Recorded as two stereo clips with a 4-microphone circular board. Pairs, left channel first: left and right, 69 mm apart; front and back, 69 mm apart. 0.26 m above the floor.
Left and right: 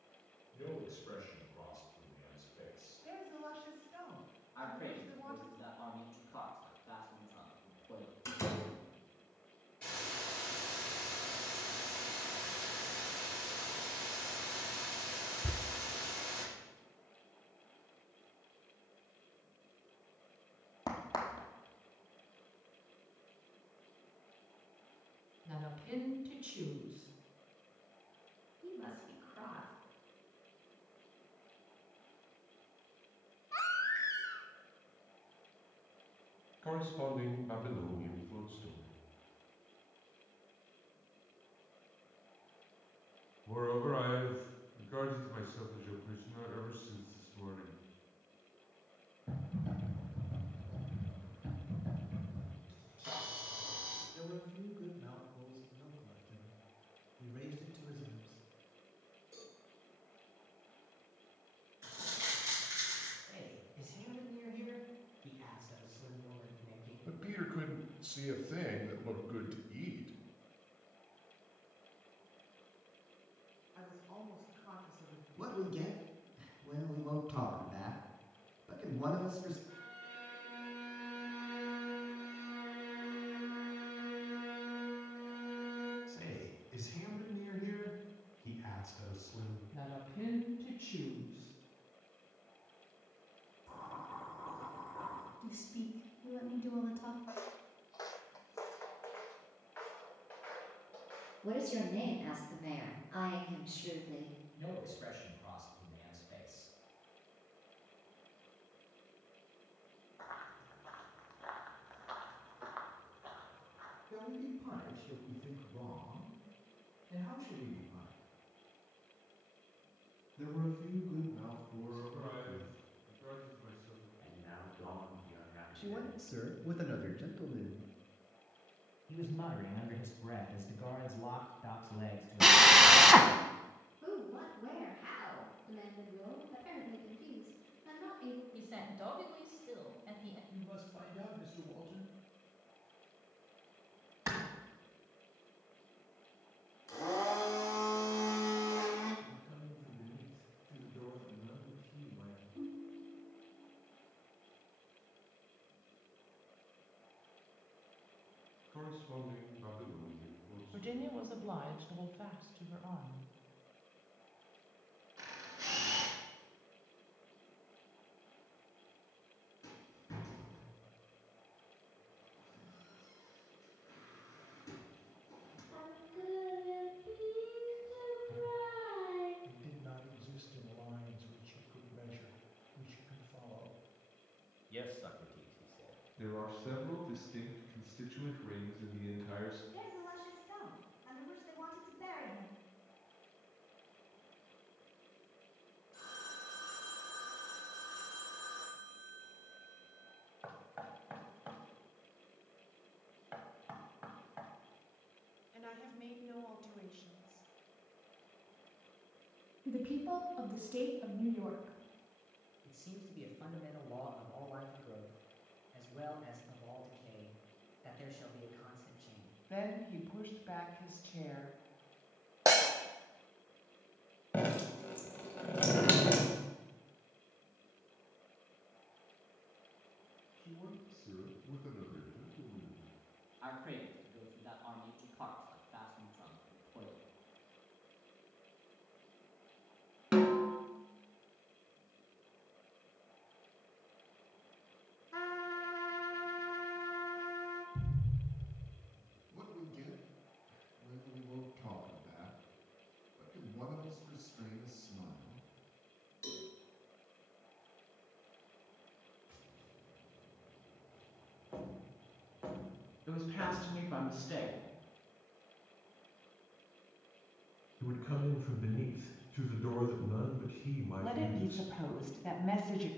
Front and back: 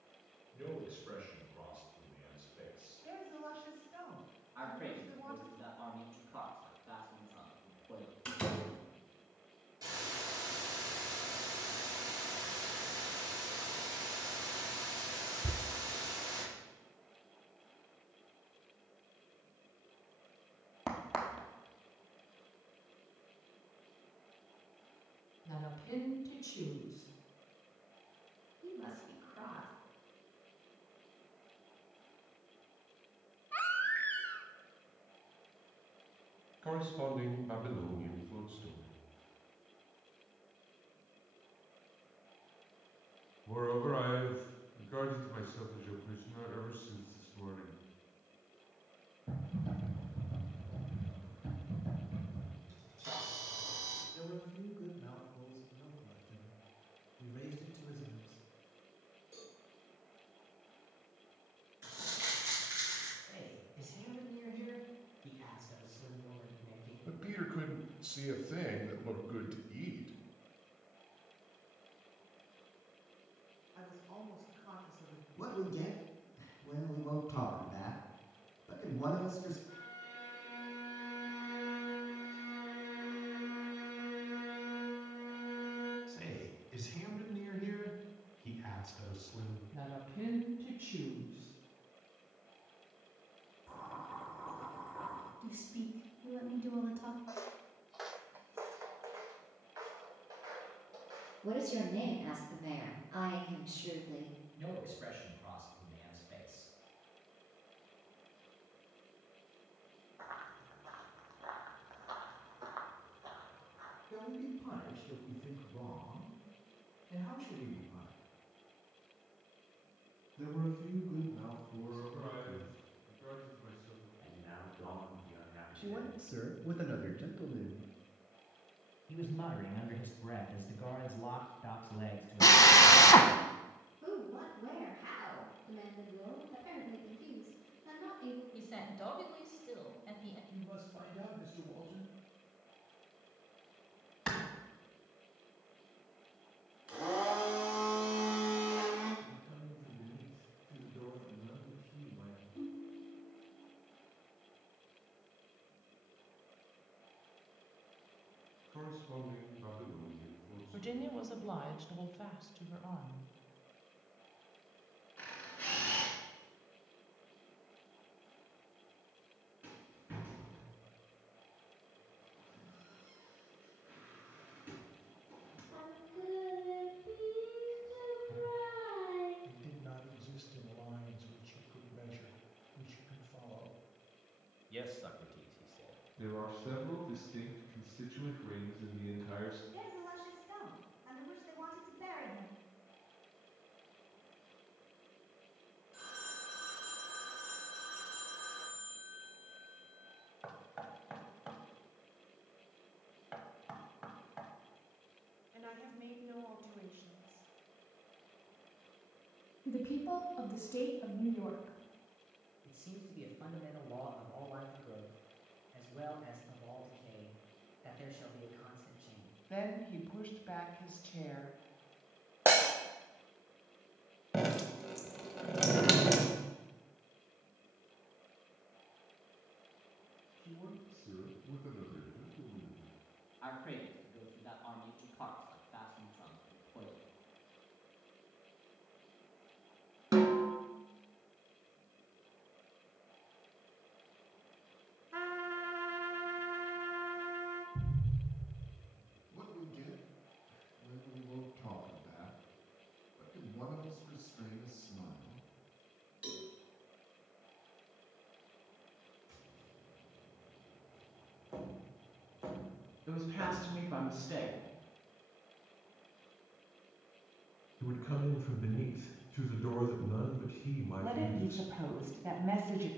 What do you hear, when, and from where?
0.5 s a man speaking: 110° left, 3 m
3.0 s a woman speaking: 140° right, 1.6 m
4.5 s a man speaking: 130° left, 3 m
8.2 s a door slam: 75° left, 1.7 m
9.8 s a hiss: 165° left, 4.5 m
15.4 s tearing paper: 25° left, 0.9 m
20.9 s a crack: 85° left, 1.2 m
25.4 s a woman speaking: 25° right, 2 m
28.6 s a woman speaking: 155° right, 3.5 m
33.5 s a baby crying: 60° left, 0.5 m
36.6 s a man speaking: 125° left, 1.5 m
43.5 s a man speaking: 45° left, 1.4 m
49.3 s typing on a keyboard: 160° right, 3.5 m
52.7 s a camera shutter: 155° right, 2.5 m
54.1 s a man speaking: 35° right, 2 m
59.3 s a cowbell: 135° right, 4 m
61.8 s crumpling: 135° right, 4 m
63.2 s a man speaking: 150° right, 3 m
67.0 s a man speaking: 130° right, 1.1 m
73.8 s a woman speaking: 165° right, 3 m
75.4 s a man speaking: 20° right, 2.5 m
79.7 s a violin: 160° left, 2 m
86.1 s a man speaking: 90° left, 1.9 m
89.7 s a woman speaking: 135° left, 1.4 m
93.7 s boiling: 125° left, 3.5 m
95.4 s a woman speaking: 130° left, 1.4 m
97.3 s footsteps: 35° left, 0.7 m; by 101.3 s 160° left, 3 m
101.4 s a woman speaking: 165° left, 4 m
104.5 s a man speaking: 125° left, 3.5 m
110.2 s running footsteps: 130° left, 1.8 m; by 114.0 s 150° right, 3 m
114.1 s a man speaking: 100° right, 2.5 m
120.4 s a man speaking: 155° left, 4.5 m
121.8 s a man speaking: 130° right, 2 m
124.2 s a man speaking: 145° left, 3.5 m
125.8 s a man speaking: 175° left, 1.0 m
129.1 s a man speaking: 55° left, 1.6 m
132.4 s a drill: 10° right, 0.6 m
134.0 s a woman speaking: 165° right, 2.5 m
138.5 s a woman speaking: 60° right, 1.1 m
140.5 s a man speaking: straight behind, 1.4 m
144.3 s a clap: 75° right, 1.7 m
146.9 s a blender: 110° left, 2.0 m
149.2 s a man speaking: 140° left, 3 m
152.6 s a ringtone: 70° right, 1.8 m
158.7 s a man speaking: 155° right, 2.5 m
160.7 s a woman speaking: 90° right, 1.0 m
165.2 s a camera shutter: 60° right, 1.5 m
169.6 s a rattle: 120° left, 2.5 m
175.7 s singing: 170° right, 2 m
179.4 s a man speaking: 95° right, 1.5 m
184.7 s a man speaking: 95° left, 0.9 m
186.2 s a man speaking: straight behind, 4 m
189.7 s a woman speaking: 140° left, 1.6 m
195.9 s a phone ringing: 110° left, 3 m
200.4 s knocking: 110° right, 1.0 m
205.5 s a woman speaking: 165° left, 1.1 m
209.7 s a woman speaking: 35° right, 1.4 m
212.6 s a man speaking: 170° left, 1.3 m
219.5 s a woman speaking: 50° left, 1.1 m
222.4 s breaking glass: 125° right, 1.6 m
224.3 s dripping: 85° left, 1.1 m
230.4 s a man speaking: 165° left, 1.2 m
233.4 s a man speaking: 55° right, 1.7 m
240.1 s a snare drum: 170° right, 1.3 m
245.1 s a trumpet: 125° left, 0.6 m
247.8 s an explosion: 125° right, 4 m
249.3 s a man speaking: 65° right, 1.9 m
256.2 s a cowbell: 115° left, 2 m
259.3 s tapping: 160° right, 4 m
263.1 s a woman speaking: 165° left, 3 m
267.8 s a man speaking: 45° left, 1.5 m
271.0 s a woman speaking: 165° left, 1.2 m